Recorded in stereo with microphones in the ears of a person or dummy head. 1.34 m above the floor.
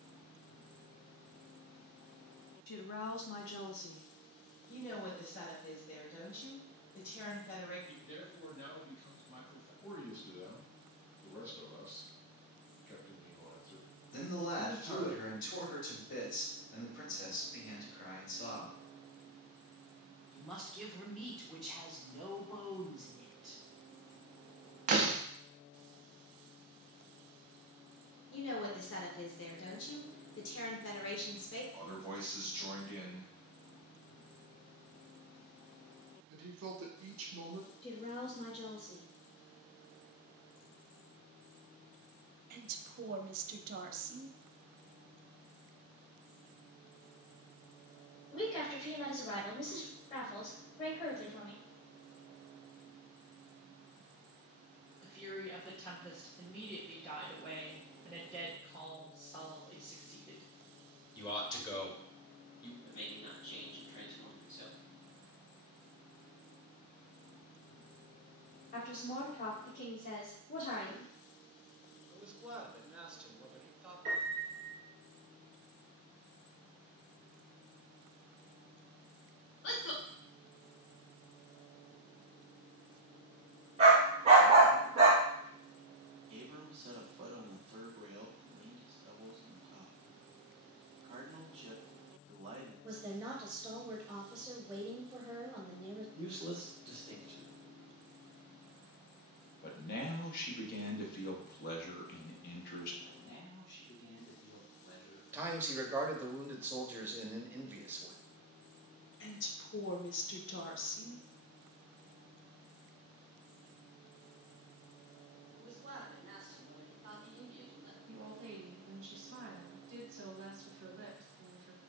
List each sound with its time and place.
2.7 s a woman speaking: 70° left (ahead or behind), 0.7 m
4.7 s a woman speaking: 45° left (ahead or behind), 2 m
7.9 s a man speaking: 85° left, 1.7 m
9.8 s a man speaking: 10° left (ahead or behind), 1.4 m
14.1 s a man speaking: 60° left (ahead or behind), 2 m
20.3 s a man speaking: 5° left (ahead or behind), 1.2 m
24.9 s a door slam: 35° right (ahead or behind), 0.6 m
28.3 s a woman speaking: 60° left (ahead or behind), 0.8 m
31.7 s a man speaking: 10° right (ahead or behind), 2.5 m
36.3 s a woman speaking: 75° right (ahead or behind), 1.1 m
37.8 s a woman speaking: 30° left (ahead or behind), 0.5 m
42.5 s a woman speaking: 50° right (ahead or behind), 0.7 m
48.3 s a woman speaking: 30° left (ahead or behind), 2 m
55.0 s a woman speaking: 5° left (ahead or behind), 1.1 m
61.1 s a man speaking: 20° left (ahead or behind), 1.5 m
62.8 s a man speaking: 65° left (ahead or behind), 1.8 m
68.7 s a woman speaking: 50° left (ahead or behind), 1.1 m
72.1 s a man speaking: 10° right (ahead or behind), 0.8 m
74.0 s a piano: 50° right (ahead or behind), 2.5 m
79.6 s a woman speaking: 80° left, 1.1 m
83.8 s a dog barking: 35° right (ahead or behind), 1.5 m
86.3 s a man speaking: 30° right (ahead or behind), 1.0 m
92.8 s a woman speaking: 15° right (ahead or behind), 0.8 m
96.2 s a man speaking: 25° right (ahead or behind), 2.5 m
99.6 s a man speaking: 55° left (ahead or behind), 1.0 m
103.0 s a man speaking: 65° left (ahead or behind), 2.5 m
105.3 s a man speaking: 15° right (ahead or behind), 0.8 m
109.2 s a woman speaking: 60° left (ahead or behind), 0.8 m
115.5 s a man speaking: 40° right (ahead or behind), 2 m
118.1 s a woman speaking: 65° right (ahead or behind), 1.2 m